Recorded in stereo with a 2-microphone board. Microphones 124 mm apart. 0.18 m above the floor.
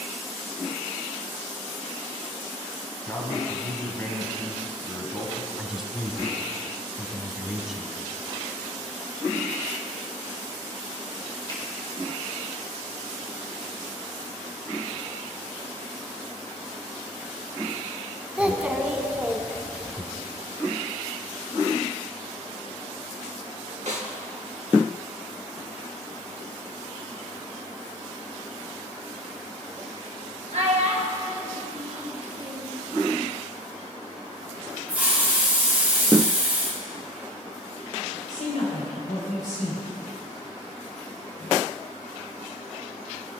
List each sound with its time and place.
3.1 s a man speaking: 20° left (ahead or behind), 1.4 m
5.6 s a man speaking: 5° right (ahead or behind), 1.0 m
11.5 s a finger snap: 30° left (ahead or behind), 2.5 m
18.4 s a child speaking: 10° right (ahead or behind), 0.7 m
23.9 s a snare drum: 70° right (ahead or behind), 0.8 m
30.5 s a child speaking: 65° right (ahead or behind), 1.6 m
34.9 s a hiss: 15° right (ahead or behind), 3 m
38.3 s a woman speaking: 70° left (ahead or behind), 3 m